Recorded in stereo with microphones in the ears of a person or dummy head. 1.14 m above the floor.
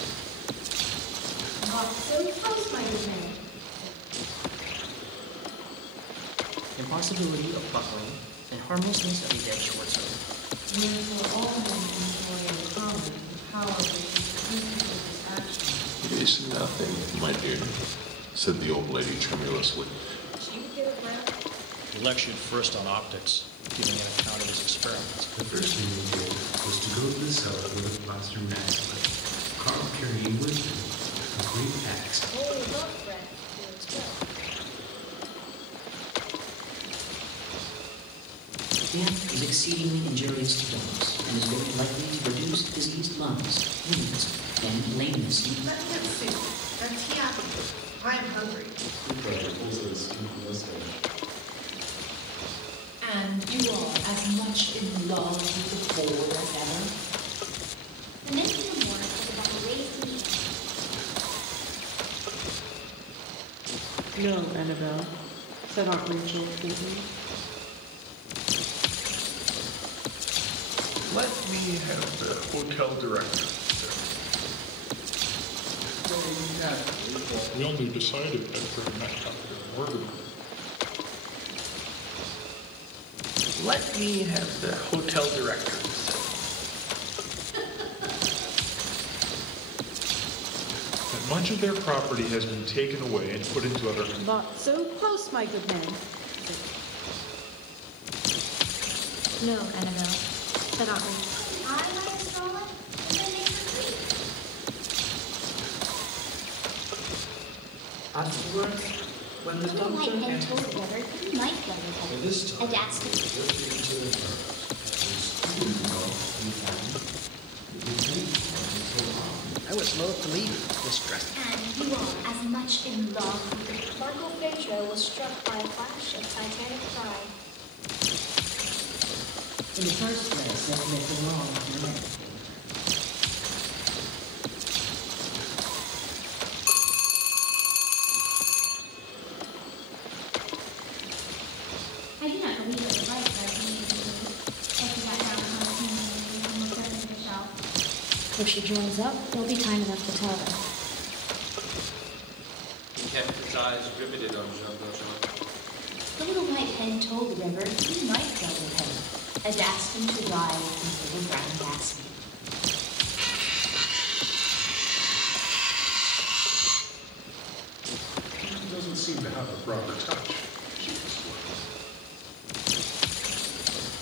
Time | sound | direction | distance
1.6 | a woman speaking | 85° right | 5 m
6.8 | a man speaking | 70° right (ahead or behind) | 0.9 m
10.7 | a woman speaking | 80° right | 5 m
16.0 | a man speaking | 30° right (ahead or behind) | 1.2 m
20.4 | a woman speaking | 60° right (ahead or behind) | 1.8 m
21.9 | a man speaking | 70° right (ahead or behind) | 0.6 m
25.4 | a man speaking | 85° right | 3.5 m
32.3 | a woman speaking | 20° left (ahead or behind) | 2.5 m
38.9 | a man speaking | 55° right (ahead or behind) | 3.5 m
45.6 | a woman speaking | 65° right (ahead or behind) | 4.5 m
49.0 | a man speaking | 50° right (ahead or behind) | 4 m
53.0 | a woman speaking | 40° right (ahead or behind) | 3 m
58.2 | a woman speaking | 70° right (ahead or behind) | 4 m
64.2 | a woman speaking | 45° right (ahead or behind) | 0.6 m
71.0 | a man speaking | 60° right (ahead or behind) | 1.2 m
76.1 | a man speaking | 50° right (ahead or behind) | 1.1 m
77.5 | a man speaking | 40° left (ahead or behind) | 0.8 m
83.5 | a man speaking | 5° right (ahead or behind) | 1.3 m
87.4 | laughter | 60° right (ahead or behind) | 3 m
91.1 | a man speaking | centre (ahead or behind) | 1.0 m
94.2 | a woman speaking | 65° right (ahead or behind) | 0.7 m
99.4 | a woman speaking | 80° left | 0.9 m
101.3 | a woman speaking | 85° right | 2 m
108.1 | a man speaking | 25° right (ahead or behind) | 3 m
109.7 | a woman speaking | 45° right (ahead or behind) | 1.7 m
112.1 | a man speaking | 65° right (ahead or behind) | 4 m
115.4 | a man speaking | 80° right | 4 m
119.7 | a man speaking | 5° left (ahead or behind) | 0.8 m
121.3 | a woman speaking | 10° right (ahead or behind) | 2.5 m
123.9 | a woman speaking | 25° left (ahead or behind) | 2.5 m
129.8 | a woman speaking | 65° right (ahead or behind) | 1.6 m
136.7 | a phone ringing | 85° left | 1.0 m
142.2 | a woman speaking | 65° right (ahead or behind) | 1.5 m
148.4 | a woman speaking | 10° right (ahead or behind) | 1.3 m
153.0 | a man speaking | 75° right (ahead or behind) | 1.3 m
156.2 | a woman speaking | 20° right (ahead or behind) | 2 m
163.2 | cutlery clinking | 5° right (ahead or behind) | 0.6 m
168.4 | a man speaking | 15° left (ahead or behind) | 2.5 m